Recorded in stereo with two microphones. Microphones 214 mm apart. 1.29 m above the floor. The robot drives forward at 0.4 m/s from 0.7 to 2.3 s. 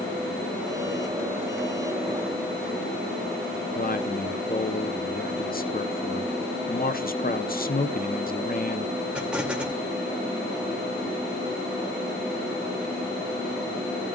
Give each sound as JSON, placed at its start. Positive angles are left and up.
{"t": 3.8, "sound": "a man speaking", "side_deg": 45, "distance_m": 0.8}
{"t": 9.2, "sound": "an explosion", "side_deg": -5, "distance_m": 2.5}